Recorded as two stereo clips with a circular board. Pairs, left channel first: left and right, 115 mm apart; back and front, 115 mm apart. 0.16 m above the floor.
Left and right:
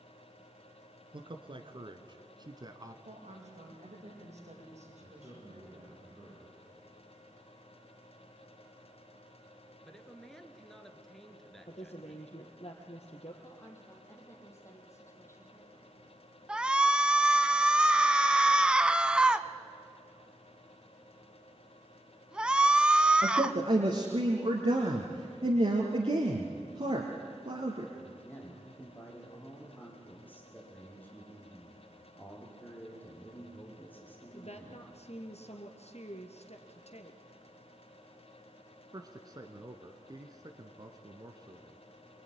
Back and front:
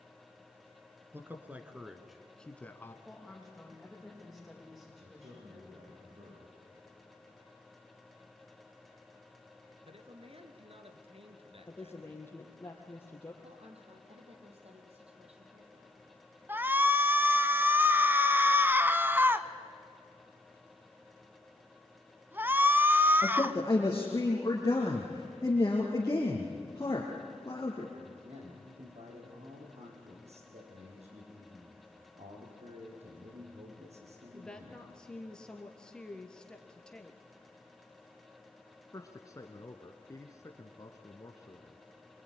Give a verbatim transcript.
Pluck up thy courage, keep that op- Paul Armstrong evidently studied the situation. But if a man cannot obtain for that... Apa sebenarnya nak kena sujud? Paul Armstrong evidently studied the situation. I thought that I must scream or die, and now again. Hark, louder. Now, confided all the confidence that reigns within him, all the courage and living hope that sustains. Would that not seem a somewhat serious step to take? First excitement over, eighty-second thoughts were more sobering.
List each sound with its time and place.
1.1 s a man speaking: 65° right, 2 m; by 3.0 s 125° right, 1.6 m
3.0 s a woman speaking: 90° right, 7.5 m
5.0 s a man speaking: 15° right, 7.5 m
9.8 s a man speaking: 5° left, 2 m
11.7 s a woman speaking: 110° left, 3.5 m
13.4 s a woman speaking: 25° left, 4.5 m
16.5 s a shout: 25° right, 1.0 m
23.2 s a man speaking: 120° right, 3 m
28.0 s a man speaking: 15° left, 8 m
34.3 s a woman speaking: 95° left, 2.5 m
38.9 s a man speaking: 130° right, 1.5 m